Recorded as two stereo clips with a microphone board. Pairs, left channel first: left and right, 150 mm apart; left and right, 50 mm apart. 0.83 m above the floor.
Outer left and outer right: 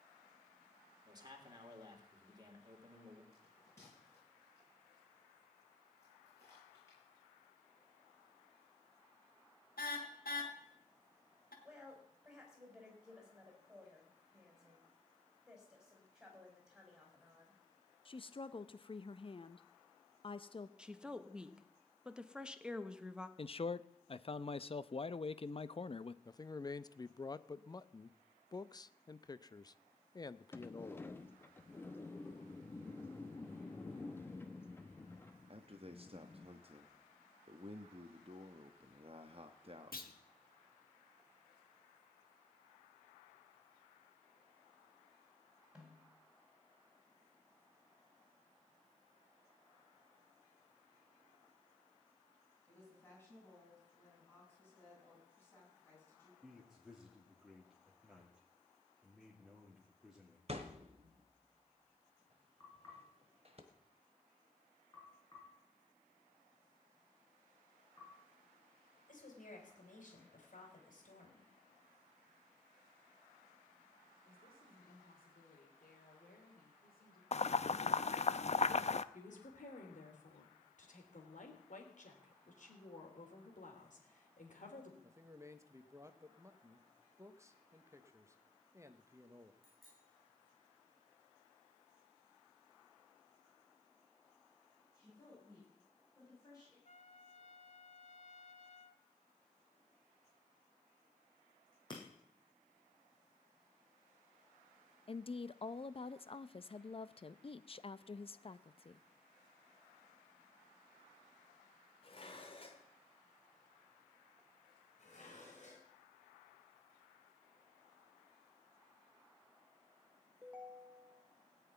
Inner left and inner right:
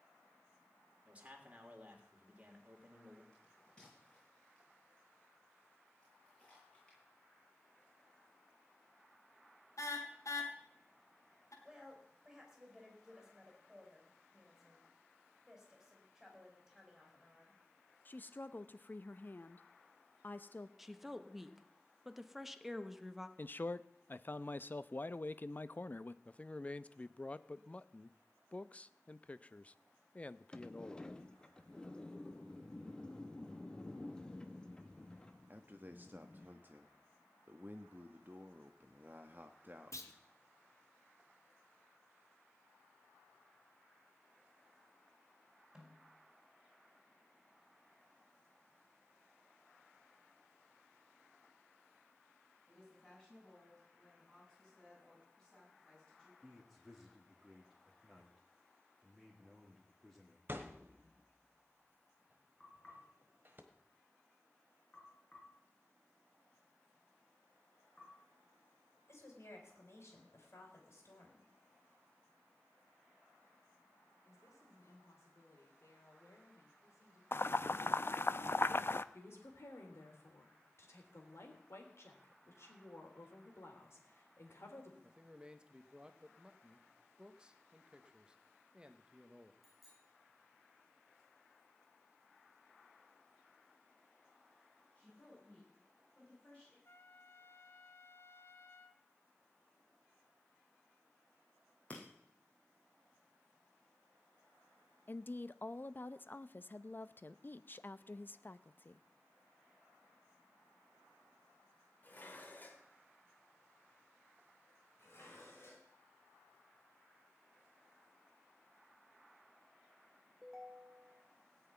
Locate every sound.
1.1 s a man speaking: 30° right (ahead or behind), 3 m
3.3 s a bell: 20° left (ahead or behind), 9.5 m
9.8 s a car horn: 90° left, 2.5 m
11.6 s a woman speaking: 5° right (ahead or behind), 5 m
18.1 s a woman speaking: 35° left (ahead or behind), 0.5 m
20.8 s a woman speaking: 5° right (ahead or behind), 1.0 m
23.4 s a man speaking: 40° left (ahead or behind), 0.5 m
26.2 s a man speaking: 25° left (ahead or behind), 0.5 m
30.5 s a sliding door: 15° left (ahead or behind), 0.8 m
35.5 s a man speaking: 40° right (ahead or behind), 0.9 m
39.9 s a clunk: 80° left, 1.4 m
45.8 s a snare drum: 5° right (ahead or behind), 4.5 m
52.7 s a woman speaking: 15° left (ahead or behind), 7.5 m
56.4 s a man speaking: centre (ahead or behind), 2 m
60.5 s a thud: 45° right (ahead or behind), 1.5 m
62.6 s knocking: 25° left (ahead or behind), 8 m
69.1 s a woman speaking: 60° left (ahead or behind), 4.5 m
74.2 s a woman speaking: 75° left (ahead or behind), 3 m
77.3 s boiling: 45° left (ahead or behind), 0.5 m
79.1 s a woman speaking: 60° left (ahead or behind), 3.5 m
85.0 s a man speaking: 20° right (ahead or behind), 1.0 m
89.6 s a bicycle bell: centre (ahead or behind), 7.5 m
95.0 s a woman speaking: 25° left (ahead or behind), 6.5 m
96.8 s a trumpet: 50° left (ahead or behind), 1.0 m
101.9 s breaking glass: 30° left (ahead or behind), 4 m
105.1 s a woman speaking: 40° left (ahead or behind), 0.5 m
112.0 s dishes clattering: 40° left (ahead or behind), 1.7 m
115.0 s dishes clattering: 50° left (ahead or behind), 5 m
120.4 s a ringtone: 10° right (ahead or behind), 1.7 m